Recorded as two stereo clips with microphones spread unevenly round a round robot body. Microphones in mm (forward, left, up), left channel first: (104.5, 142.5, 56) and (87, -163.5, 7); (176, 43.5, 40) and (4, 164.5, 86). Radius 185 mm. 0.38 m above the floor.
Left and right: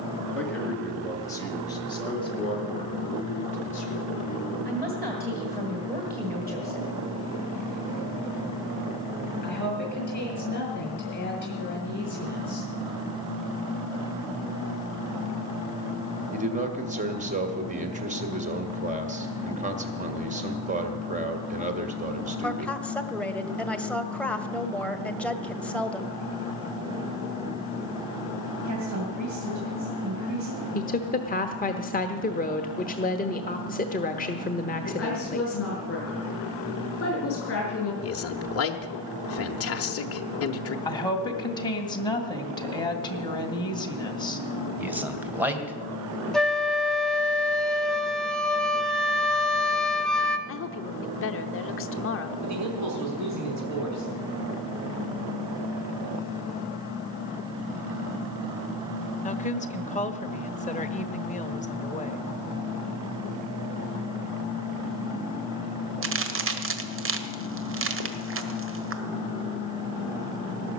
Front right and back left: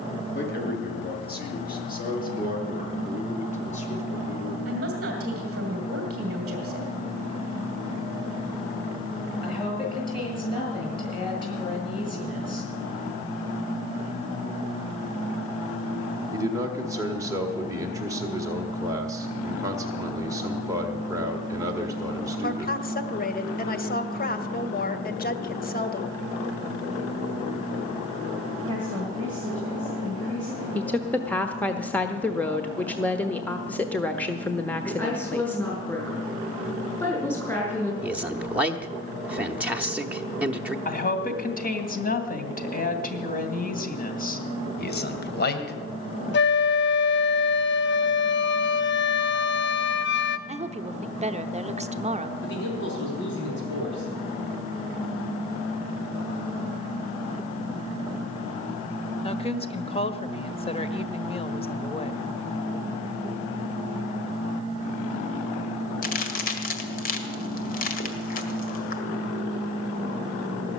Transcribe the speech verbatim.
I care a bit about the schools. Besides, well, I'm really into history. I must not take it from your work, you know, Joseph. I hope it contains nothing to add to your uneasiness. He did not concern himself with the interests of his own class, and consequently some thought him proud and others thought him stupid. Our paths separated, and I saw Kraft no more, and Judkins seldom. He took the path by the side of the road, which led in the opposite direction from the Maximus place. Was not brick, but it was cracked in. He is unpolite, fantastic, and a dream. I hope it contains nothing to add to your uneasiness. He is unpolite. I hope you will think better of their looks tomorrow. The impulse was losing its force. Now Coonskin called for me and said our evening meal was underway.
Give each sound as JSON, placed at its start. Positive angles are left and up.
{"t": 0.3, "sound": "a man speaking", "azimuth_deg": 0, "distance_m": 5.0}
{"t": 4.7, "sound": "a woman speaking", "azimuth_deg": -160, "distance_m": 2.0}
{"t": 9.4, "sound": "a woman speaking", "azimuth_deg": 30, "distance_m": 7.5}
{"t": 16.3, "sound": "a man speaking", "azimuth_deg": -130, "distance_m": 1.6}
{"t": 22.4, "sound": "a woman speaking", "azimuth_deg": -5, "distance_m": 1.8}
{"t": 28.6, "sound": "a woman speaking", "azimuth_deg": -110, "distance_m": 2.5}
{"t": 30.8, "sound": "a woman speaking", "azimuth_deg": 25, "distance_m": 1.1}
{"t": 34.8, "sound": "a woman speaking", "azimuth_deg": 40, "distance_m": 8.0}
{"t": 38.0, "sound": "a man speaking", "azimuth_deg": 50, "distance_m": 1.2}
{"t": 40.9, "sound": "a woman speaking", "azimuth_deg": 5, "distance_m": 2.5}
{"t": 44.8, "sound": "a man speaking", "azimuth_deg": -15, "distance_m": 2.5}
{"t": 46.3, "sound": "a flute", "azimuth_deg": -5, "distance_m": 1.2}
{"t": 50.5, "sound": "a woman speaking", "azimuth_deg": 90, "distance_m": 1.0}
{"t": 52.4, "sound": "a man speaking", "azimuth_deg": -70, "distance_m": 5.5}
{"t": 59.2, "sound": "a woman speaking", "azimuth_deg": 15, "distance_m": 1.4}
{"t": 66.0, "sound": "a crack", "azimuth_deg": -65, "distance_m": 1.5}